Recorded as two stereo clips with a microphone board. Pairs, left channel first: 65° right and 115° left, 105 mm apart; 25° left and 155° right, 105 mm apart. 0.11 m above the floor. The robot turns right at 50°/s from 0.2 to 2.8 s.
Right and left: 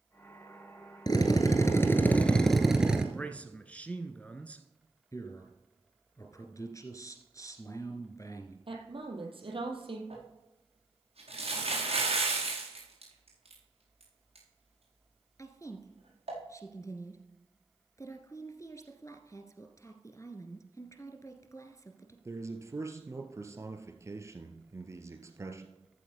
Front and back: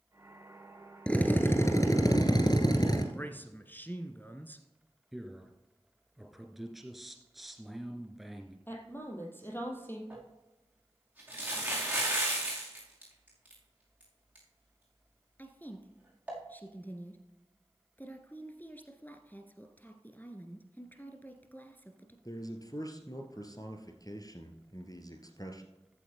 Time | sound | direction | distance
1.1 | a drill | 50° right | 1.6 m
3.1 | a man speaking | 10° right | 1.1 m
5.1 | a man speaking | 70° right | 1.7 m
8.7 | a woman speaking | 90° left | 3 m
10.1 | crumpling | 125° left | 6 m
15.4 | a woman speaking | 35° right | 1.3 m
22.2 | a man speaking | 60° left | 1.8 m